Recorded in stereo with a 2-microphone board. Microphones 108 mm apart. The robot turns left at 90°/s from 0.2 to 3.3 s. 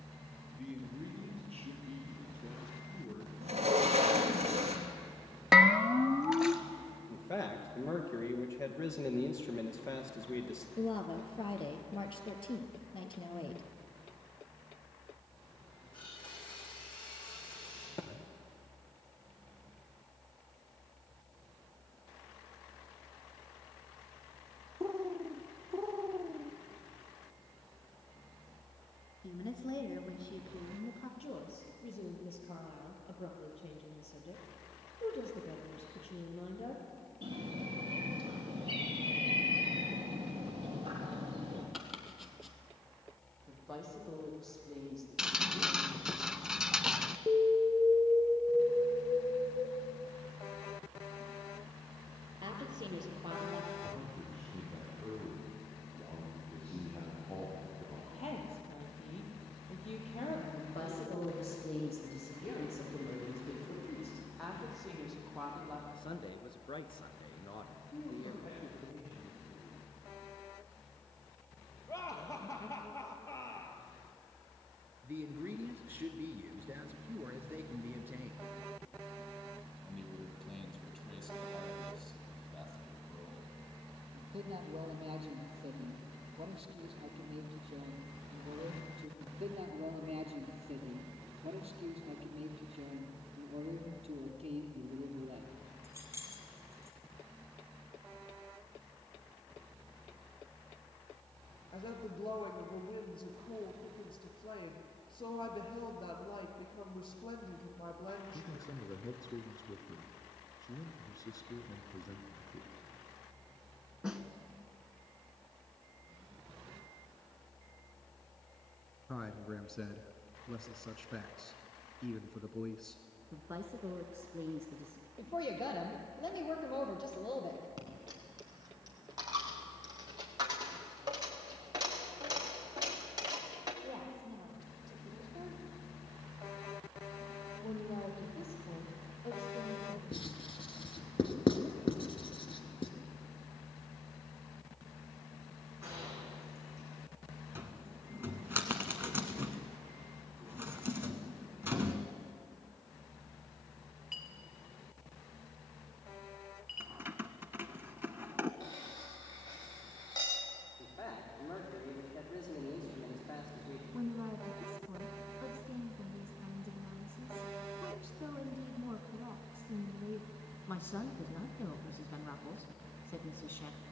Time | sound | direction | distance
0.5 | a man speaking | 10° left | 4 m
3.4 | a sliding door | 80° right | 2.5 m
5.5 | a bell | 5° right (ahead or behind) | 1.5 m
7.1 | a man speaking | 30° left (ahead or behind) | 3 m
10.8 | a woman speaking | 50° left (ahead or behind) | 2.5 m
15.9 | a blender | 50° left (ahead or behind) | 8 m
18.0 | a thud | 40° left (ahead or behind) | 3 m
24.8 | a bird | 25° right (ahead or behind) | 1.5 m
29.2 | a woman speaking | 40° left (ahead or behind) | 2.5 m
31.2 | a woman speaking | 65° left (ahead or behind) | 3.5 m
37.2 | a bird | 50° right (ahead or behind) | 5.5 m
41.7 | chopping | 5° right (ahead or behind) | 1.9 m
43.5 | a woman speaking | 5° left (ahead or behind) | 6.5 m
45.2 | dripping | 5° right (ahead or behind) | 1.1 m
47.3 | an alarm | centre (ahead or behind) | 1.1 m
52.4 | a woman speaking | 40° right (ahead or behind) | 3.5 m
53.8 | a man speaking | 10° left (ahead or behind) | 5.5 m
58.0 | a woman speaking | 70° left (ahead or behind) | 4.5 m
60.5 | a woman speaking | 65° left (ahead or behind) | 8 m
64.4 | a woman speaking | centre (ahead or behind) | 6 m
65.9 | a man speaking | 50° left (ahead or behind) | 1.6 m
67.7 | a man speaking | 80° left | 7.5 m
71.9 | laughter | 30° left (ahead or behind) | 3 m
75.0 | a man speaking | 20° right (ahead or behind) | 2.5 m
79.8 | a man speaking | 10° left (ahead or behind) | 3.5 m
84.1 | a man speaking | 55° right (ahead or behind) | 4 m
89.2 | a man speaking | 65° right (ahead or behind) | 3 m
95.8 | keys jangling | 25° right (ahead or behind) | 3.5 m
101.7 | a woman speaking | 50° left (ahead or behind) | 3 m
108.3 | a man speaking | 35° left (ahead or behind) | 2 m
114.0 | a snare drum | 5° right (ahead or behind) | 1.7 m
119.1 | a man speaking | 5° left (ahead or behind) | 1.1 m
123.3 | a woman speaking | 25° right (ahead or behind) | 1.3 m
125.2 | a woman speaking | 45° left (ahead or behind) | 4 m
127.8 | a dropped coin | 40° right (ahead or behind) | 4 m
133.8 | a woman speaking | 40° right (ahead or behind) | 5.5 m
137.6 | a woman speaking | 60° left (ahead or behind) | 5 m
140.1 | writing | 55° left (ahead or behind) | 1.5 m
145.8 | a gunshot | 25° right (ahead or behind) | 10 m
147.6 | a cupboard door | 20° right (ahead or behind) | 1.7 m
154.1 | a clink | 5° right (ahead or behind) | 2.5 m
156.8 | keys jangling | 20° right (ahead or behind) | 0.8 m
158.6 | cutlery clinking | 35° left (ahead or behind) | 9.5 m
160.8 | a man speaking | 40° left (ahead or behind) | 7 m
163.9 | a woman speaking | 20° right (ahead or behind) | 1.3 m
170.7 | a woman speaking | 20° left (ahead or behind) | 1.6 m